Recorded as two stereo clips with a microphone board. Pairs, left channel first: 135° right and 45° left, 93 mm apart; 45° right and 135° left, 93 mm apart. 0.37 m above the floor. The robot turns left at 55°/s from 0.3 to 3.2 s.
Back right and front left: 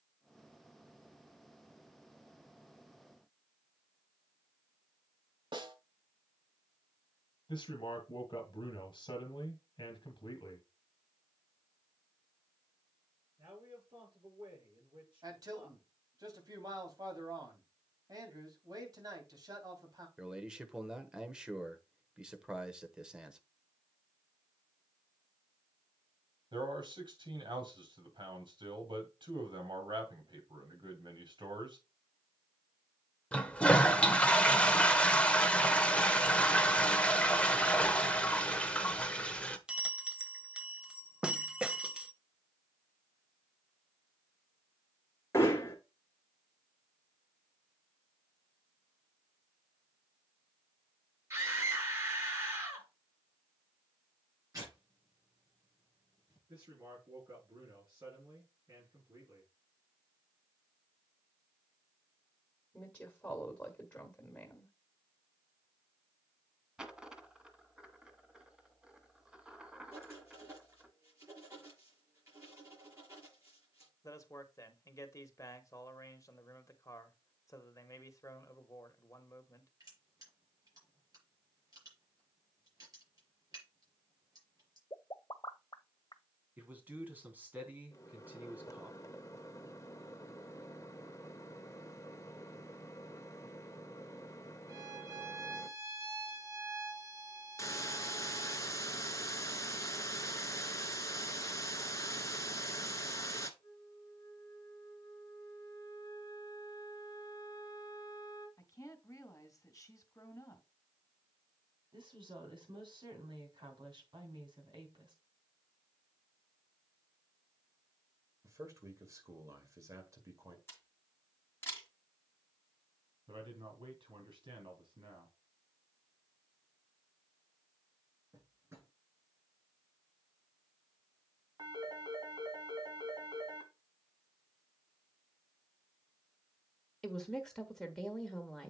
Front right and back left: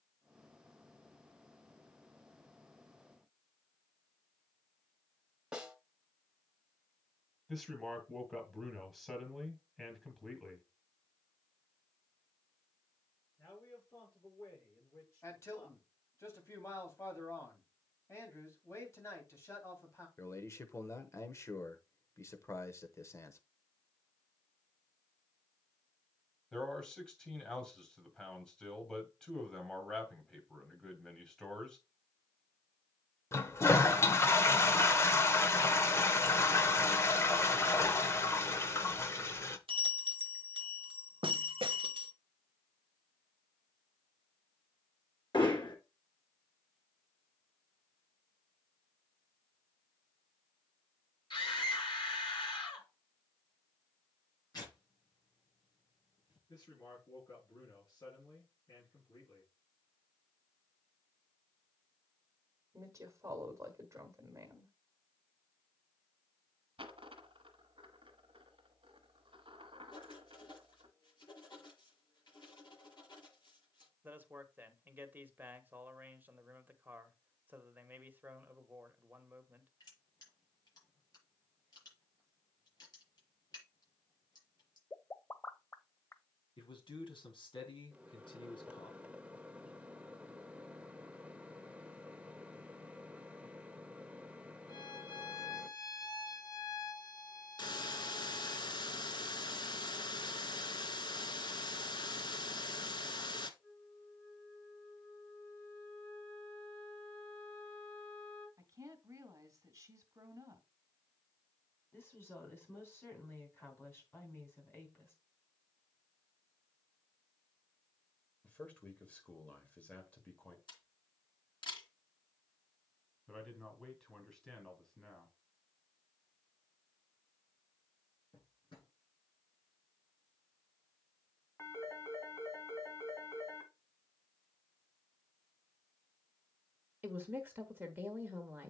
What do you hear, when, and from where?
5.5 s a snare drum: 55° left, 1.2 m
7.5 s a man speaking: 125° right, 1.6 m
13.4 s a man speaking: 10° left, 6.5 m
15.2 s a man speaking: 10° left, 2.5 m
20.2 s a man speaking: 30° right, 0.9 m
26.5 s a man speaking: 35° left, 2.5 m
33.3 s a toilet flushing: 70° right, 0.8 m
39.7 s a bell: 125° left, 0.5 m
45.3 s hammering: 75° right, 3 m
51.3 s a scream: 10° right, 5 m
54.5 s tearing paper: 5° right, 5.5 m
56.5 s a man speaking: straight ahead, 5.5 m
62.7 s a woman speaking: 160° left, 1.6 m
66.8 s a dropped coin: 130° left, 1.1 m
69.9 s writing: 10° right, 6 m
74.0 s a man speaking: 165° right, 1.1 m
79.8 s crushing: straight ahead, 5 m
84.9 s a pop: 105° right, 0.6 m
86.6 s a man speaking: 25° right, 2.5 m
87.9 s a microwave: 160° right, 0.7 m
94.7 s a violin: 5° right, 1.7 m
97.6 s a hiss: 80° right, 0.9 m
103.6 s a flute: 100° right, 2 m
108.6 s a woman speaking: 175° left, 1.4 m
111.9 s a woman speaking: 20° left, 3.5 m
118.4 s a man speaking: 20° left, 1.6 m
120.7 s a camera shutter: 70° right, 3 m
123.3 s a man speaking: 35° left, 3 m
128.3 s a drawer: 15° right, 6 m
131.6 s a phone ringing: 15° left, 1.6 m
137.0 s a woman speaking: 150° left, 1.2 m